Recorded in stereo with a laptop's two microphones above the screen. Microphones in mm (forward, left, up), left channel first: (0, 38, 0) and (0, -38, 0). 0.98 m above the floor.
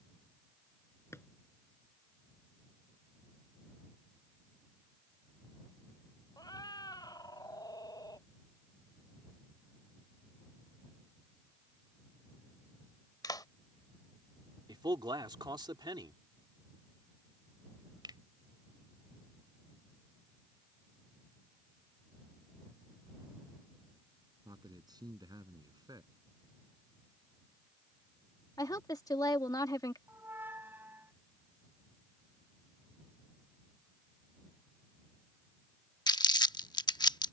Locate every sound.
1.1 s a drawer: 35° left (ahead or behind)
6.4 s a cat meowing: 55° left (ahead or behind)
13.2 s a clap: 60° left (ahead or behind)
14.7 s a man speaking: 75° right (ahead or behind)
18.0 s a finger snap: 70° right (ahead or behind)
24.4 s a man speaking: 60° right (ahead or behind)
28.6 s a woman speaking: 55° left (ahead or behind)
30.1 s a squeak: 30° right (ahead or behind)
36.1 s crumpling: 65° left (ahead or behind)